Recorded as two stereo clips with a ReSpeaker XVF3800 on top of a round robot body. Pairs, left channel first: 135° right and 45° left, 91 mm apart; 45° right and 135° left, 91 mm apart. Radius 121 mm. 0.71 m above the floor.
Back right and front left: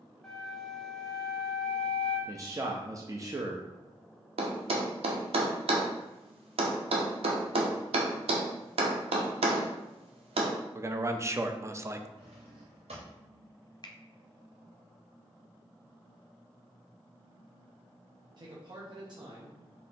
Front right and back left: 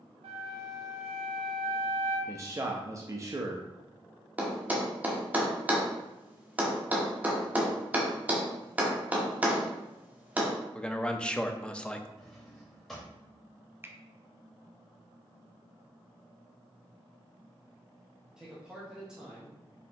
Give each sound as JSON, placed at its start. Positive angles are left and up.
{"t": 0.2, "sound": "a flute", "azimuth_deg": 135, "distance_m": 0.6}
{"t": 2.3, "sound": "a man speaking", "azimuth_deg": 90, "distance_m": 0.6}
{"t": 4.4, "sound": "a thud", "azimuth_deg": 60, "distance_m": 0.6}
{"t": 10.8, "sound": "a man speaking", "azimuth_deg": 25, "distance_m": 0.6}
{"t": 12.2, "sound": "a drawer", "azimuth_deg": 40, "distance_m": 0.6}
{"t": 13.8, "sound": "a finger snap", "azimuth_deg": -165, "distance_m": 0.7}
{"t": 18.4, "sound": "a man speaking", "azimuth_deg": 55, "distance_m": 1.1}